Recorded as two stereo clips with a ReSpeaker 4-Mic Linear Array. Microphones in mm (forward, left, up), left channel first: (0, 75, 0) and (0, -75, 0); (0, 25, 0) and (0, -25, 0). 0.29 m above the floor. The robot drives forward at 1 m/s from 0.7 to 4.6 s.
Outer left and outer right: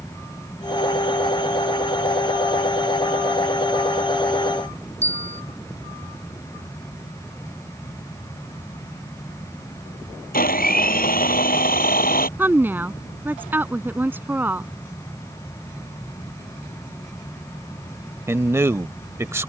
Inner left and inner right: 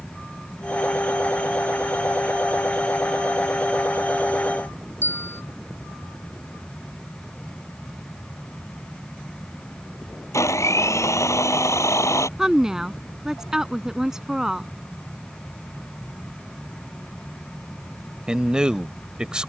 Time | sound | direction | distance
5.0 | a bell | 45° left (ahead or behind) | ?
10.3 | a blender | 80° left | ?
12.4 | a woman speaking | 15° right (ahead or behind) | ?
18.3 | a man speaking | 15° right (ahead or behind) | ?